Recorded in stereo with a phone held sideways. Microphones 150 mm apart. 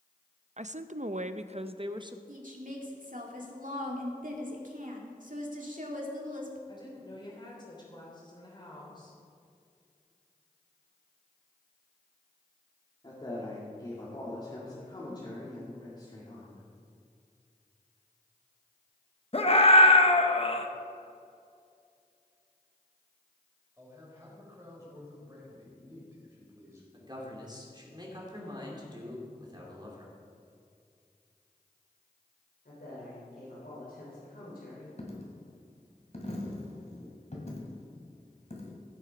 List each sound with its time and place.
0.6 s a woman speaking: 50° right (ahead or behind), 0.6 m; by 2.2 s 30° right (ahead or behind), 0.8 m
2.3 s a woman speaking: 60° right (ahead or behind), 2 m
6.7 s a woman speaking: 30° left (ahead or behind), 3.5 m
13.0 s a man speaking: 30° left (ahead or behind), 2.5 m
19.3 s a scream: 40° left (ahead or behind), 1.2 m
23.8 s a man speaking: 20° right (ahead or behind), 5 m
26.9 s a man speaking: 30° right (ahead or behind), 3 m
32.6 s a man speaking: 80° left, 3.5 m
35.0 s a dropped coin: 50° left (ahead or behind), 2 m